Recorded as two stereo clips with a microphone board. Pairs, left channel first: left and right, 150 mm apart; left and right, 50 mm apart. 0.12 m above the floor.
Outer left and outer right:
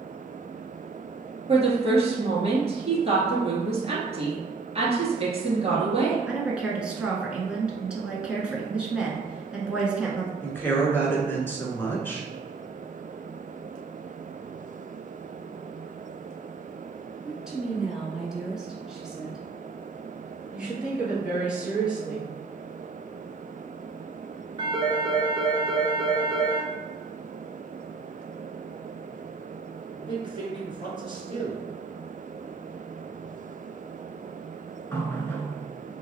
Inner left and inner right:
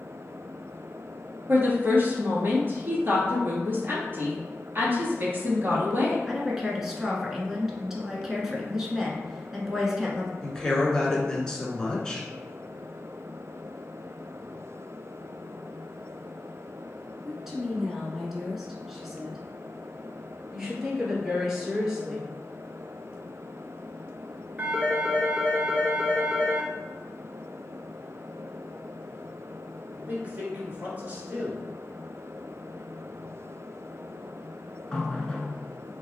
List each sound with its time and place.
1.5 s a woman speaking: 40° right (ahead or behind), 2 m
6.3 s a woman speaking: 5° right (ahead or behind), 1.1 m
10.4 s a woman speaking: 15° left (ahead or behind), 1.2 m
17.2 s a woman speaking: 5° right (ahead or behind), 1.3 m
20.5 s a woman speaking: 5° right (ahead or behind), 1.8 m
24.6 s a phone ringing: 35° right (ahead or behind), 1.3 m
30.0 s a man speaking: 30° right (ahead or behind), 1.7 m
34.9 s a running tap: 15° left (ahead or behind), 0.7 m